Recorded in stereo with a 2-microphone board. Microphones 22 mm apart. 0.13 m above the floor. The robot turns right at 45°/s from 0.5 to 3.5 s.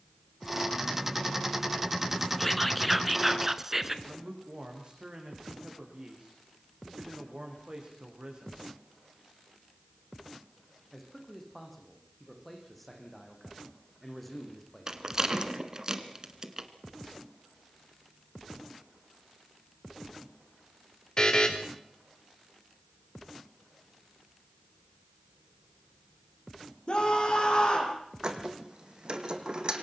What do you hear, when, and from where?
2.4 s whispering: 160° left, 1.4 m; by 4.0 s 150° right, 1.4 m
4.0 s a man speaking: 45° right (ahead or behind), 7 m
10.9 s a man speaking: centre (ahead or behind), 6.5 m
14.9 s a rattle: 30° right (ahead or behind), 1.7 m
21.2 s a buzzer: 40° left (ahead or behind), 3.5 m
26.9 s a scream: 45° left (ahead or behind), 6.5 m
28.2 s a squeak: 40° right (ahead or behind), 2 m